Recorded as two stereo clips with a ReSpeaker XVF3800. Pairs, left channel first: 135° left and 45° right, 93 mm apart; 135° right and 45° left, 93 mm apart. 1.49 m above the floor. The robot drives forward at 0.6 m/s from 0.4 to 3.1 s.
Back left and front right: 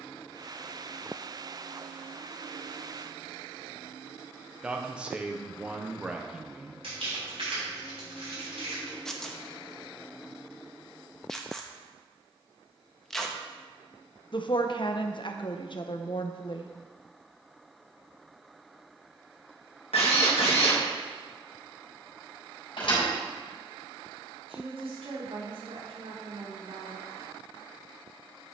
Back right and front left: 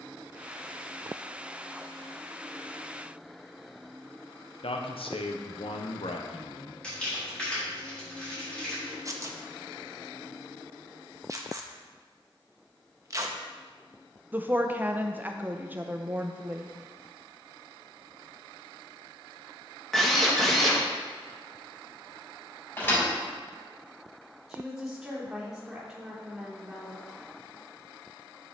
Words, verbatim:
Y'all can save one breath. The four cannons echoed each other mournfully. She was disturbed by his threat to her from my development.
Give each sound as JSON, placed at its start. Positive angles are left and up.
{"t": 4.6, "sound": "a man speaking", "azimuth_deg": -125, "distance_m": 0.9}
{"t": 6.8, "sound": "crumpling", "azimuth_deg": -55, "distance_m": 4.0}
{"t": 9.1, "sound": "tearing paper", "azimuth_deg": 55, "distance_m": 0.8}
{"t": 14.3, "sound": "a woman speaking", "azimuth_deg": 115, "distance_m": 0.7}
{"t": 19.9, "sound": "a drill", "azimuth_deg": 140, "distance_m": 1.6}
{"t": 22.8, "sound": "a thud", "azimuth_deg": 160, "distance_m": 3.5}
{"t": 24.5, "sound": "a woman speaking", "azimuth_deg": -40, "distance_m": 3.5}